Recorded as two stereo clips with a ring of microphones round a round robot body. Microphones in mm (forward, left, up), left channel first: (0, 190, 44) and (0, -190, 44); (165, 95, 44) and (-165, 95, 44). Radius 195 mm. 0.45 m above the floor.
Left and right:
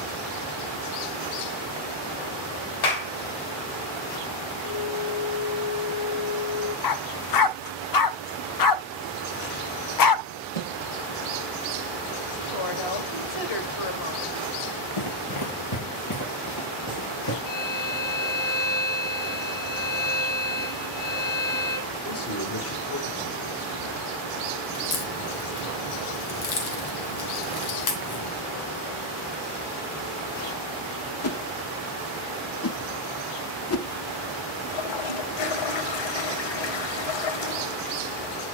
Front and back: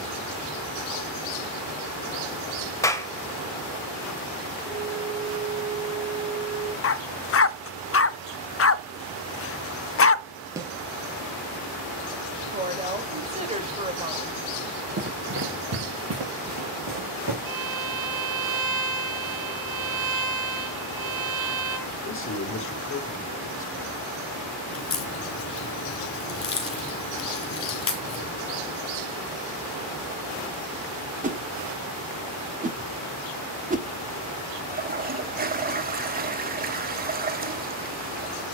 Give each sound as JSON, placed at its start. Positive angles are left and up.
{"t": 2.8, "sound": "a clap", "azimuth_deg": 80, "distance_m": 1.9}
{"t": 4.6, "sound": "a flute", "azimuth_deg": 140, "distance_m": 2.5}
{"t": 6.8, "sound": "a dog barking", "azimuth_deg": 55, "distance_m": 0.5}
{"t": 10.6, "sound": "a snare drum", "azimuth_deg": 100, "distance_m": 4.0}
{"t": 12.5, "sound": "a woman speaking", "azimuth_deg": 110, "distance_m": 2.0}
{"t": 15.0, "sound": "running footsteps", "azimuth_deg": 120, "distance_m": 2.0}
{"t": 17.4, "sound": "a violin", "azimuth_deg": 125, "distance_m": 7.0}
{"t": 22.1, "sound": "a man speaking", "azimuth_deg": 45, "distance_m": 2.5}
{"t": 24.7, "sound": "a crack", "azimuth_deg": 50, "distance_m": 3.5}
{"t": 31.2, "sound": "a whoosh", "azimuth_deg": 125, "distance_m": 1.4}
{"t": 34.7, "sound": "a toilet flushing", "azimuth_deg": 115, "distance_m": 0.9}